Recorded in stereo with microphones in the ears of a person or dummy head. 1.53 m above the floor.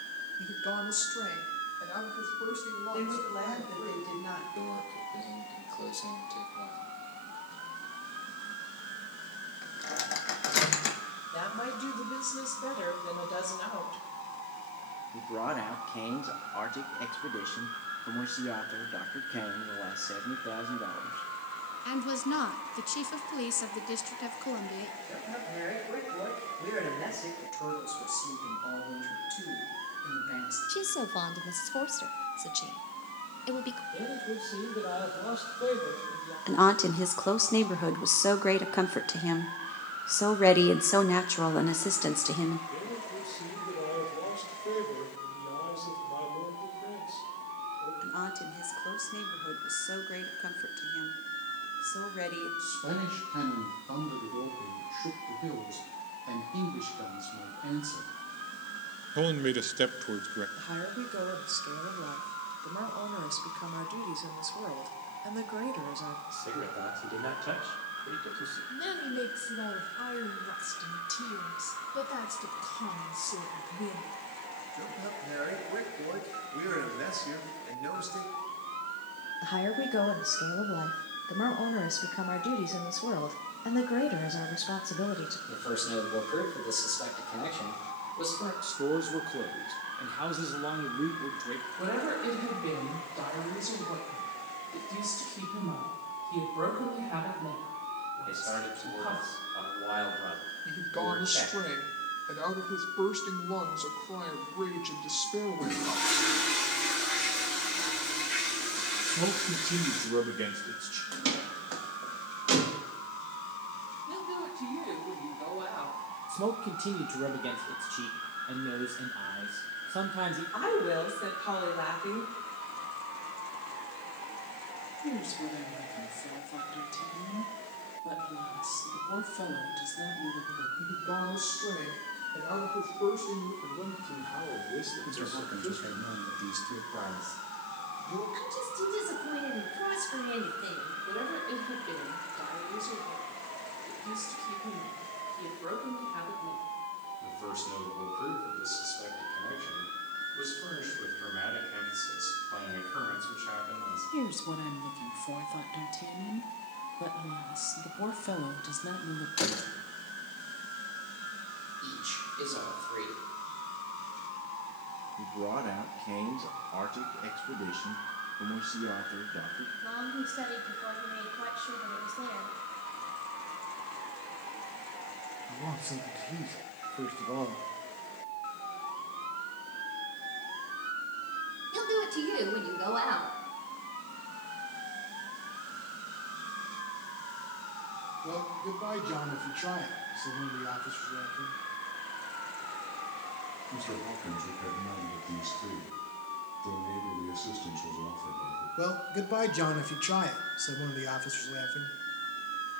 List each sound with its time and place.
0.4 s a woman speaking: 55° left (ahead or behind), 1.0 m; by 3.9 s 20° left (ahead or behind), 3 m
2.9 s a woman speaking: 45° left (ahead or behind), 4.5 m
4.6 s a microwave: 70° left (ahead or behind), 1.1 m
11.3 s a woman speaking: 45° left (ahead or behind), 1.9 m
15.1 s a man speaking: 15° left (ahead or behind), 1.1 m
21.9 s a woman speaking: 80° left, 0.6 m
25.1 s a man speaking: 10° right (ahead or behind), 4 m
27.4 s a woman speaking: 60° left (ahead or behind), 3.5 m
30.7 s a woman speaking: 40° left (ahead or behind), 0.5 m
33.9 s a man speaking: 30° left (ahead or behind), 3 m
36.5 s a woman speaking: 15° left (ahead or behind), 0.6 m
42.7 s a man speaking: 55° left (ahead or behind), 3 m
48.0 s a woman speaking: 45° left (ahead or behind), 0.7 m
52.6 s a man speaking: 80° right, 1.2 m
59.1 s a man speaking: 45° right (ahead or behind), 0.5 m
60.6 s a woman speaking: 75° right (ahead or behind), 1.1 m
66.3 s a man speaking: 80° right, 3 m
68.7 s a woman speaking: 65° left (ahead or behind), 1.1 m
74.8 s a man speaking: 90° right, 4 m
79.4 s a woman speaking: 60° left (ahead or behind), 0.7 m
85.5 s a man speaking: 30° left (ahead or behind), 2.5 m
88.6 s a man speaking: 25° right (ahead or behind), 0.8 m
91.8 s a woman speaking: 15° right (ahead or behind), 6 m
98.2 s a man speaking: 35° right (ahead or behind), 4 m
100.7 s a woman speaking: centre (ahead or behind), 1.6 m
105.6 s a toilet flushing: 5° left (ahead or behind), 3 m
109.0 s a man speaking: 65° right (ahead or behind), 1.3 m
111.1 s a door slam: 80° right, 1.6 m
114.1 s a woman speaking: 65° right (ahead or behind), 2.5 m
116.3 s a man speaking: 35° right (ahead or behind), 0.7 m
120.5 s a woman speaking: 20° left (ahead or behind), 3.5 m
125.0 s a woman speaking: 60° left (ahead or behind), 2.5 m
130.8 s a woman speaking: 35° left (ahead or behind), 4 m
133.6 s a man speaking: 25° left (ahead or behind), 1.9 m
135.1 s a man speaking: 85° right, 1.8 m
136.9 s a man speaking: 15° right (ahead or behind), 5.5 m
138.3 s a woman speaking: 55° right (ahead or behind), 4.5 m
141.1 s a woman speaking: 25° right (ahead or behind), 7.5 m
147.2 s a man speaking: 15° right (ahead or behind), 5.5 m
154.1 s a woman speaking: 50° left (ahead or behind), 0.9 m
159.4 s a door slam: 35° left (ahead or behind), 2.5 m
161.8 s a man speaking: 45° right (ahead or behind), 6.5 m
165.2 s a man speaking: 65° right (ahead or behind), 1.0 m
169.8 s a woman speaking: 5° right (ahead or behind), 2.5 m
175.5 s a man speaking: 10° right (ahead or behind), 0.8 m
181.7 s a woman speaking: 85° right, 2.5 m
188.2 s a man speaking: 5° right (ahead or behind), 3 m
193.7 s a man speaking: 15° right (ahead or behind), 7 m
198.8 s a man speaking: 55° left (ahead or behind), 0.9 m